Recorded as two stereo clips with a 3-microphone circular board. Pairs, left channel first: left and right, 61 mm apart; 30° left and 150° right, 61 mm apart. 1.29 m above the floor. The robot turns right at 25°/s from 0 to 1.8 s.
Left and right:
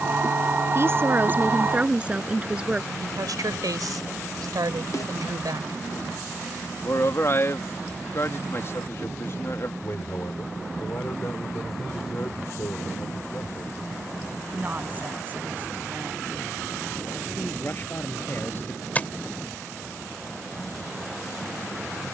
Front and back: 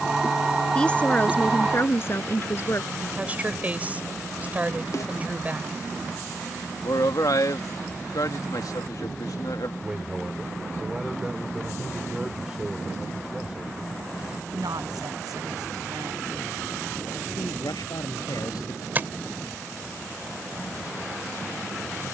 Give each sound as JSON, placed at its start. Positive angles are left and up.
{"t": 0.8, "sound": "a woman speaking", "azimuth_deg": -45}
{"t": 3.0, "sound": "a woman speaking", "azimuth_deg": -85}
{"t": 4.9, "sound": "a snare drum", "azimuth_deg": 65}
{"t": 6.8, "sound": "a man speaking", "azimuth_deg": 45}
{"t": 9.8, "sound": "a man speaking", "azimuth_deg": 135}
{"t": 14.5, "sound": "a woman speaking", "azimuth_deg": -150}
{"t": 17.4, "sound": "a man speaking", "azimuth_deg": 35}
{"t": 18.9, "sound": "tapping", "azimuth_deg": 155}